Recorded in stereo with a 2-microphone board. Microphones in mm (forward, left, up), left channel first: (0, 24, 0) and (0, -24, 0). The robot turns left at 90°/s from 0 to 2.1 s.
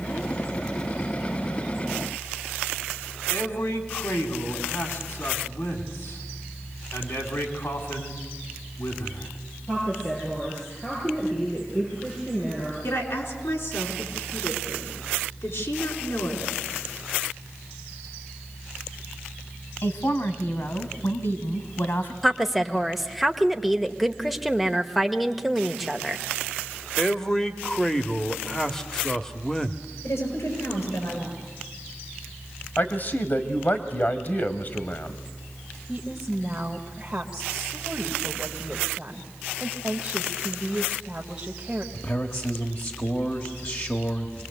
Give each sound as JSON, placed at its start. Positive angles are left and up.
{"t": 3.3, "sound": "a man speaking", "side_deg": 65, "distance_m": 3.0}
{"t": 9.7, "sound": "a woman speaking", "side_deg": 30, "distance_m": 9.0}
{"t": 12.8, "sound": "a woman speaking", "side_deg": 70, "distance_m": 4.0}
{"t": 19.8, "sound": "a woman speaking", "side_deg": 60, "distance_m": 2.5}
{"t": 22.2, "sound": "a woman speaking", "side_deg": 0, "distance_m": 0.9}
{"t": 27.0, "sound": "a man speaking", "side_deg": 15, "distance_m": 0.9}
{"t": 30.0, "sound": "a woman speaking", "side_deg": 80, "distance_m": 7.5}
{"t": 32.8, "sound": "a man speaking", "side_deg": 40, "distance_m": 1.7}
{"t": 35.9, "sound": "a woman speaking", "side_deg": -15, "distance_m": 1.5}
{"t": 41.9, "sound": "a man speaking", "side_deg": 50, "distance_m": 1.5}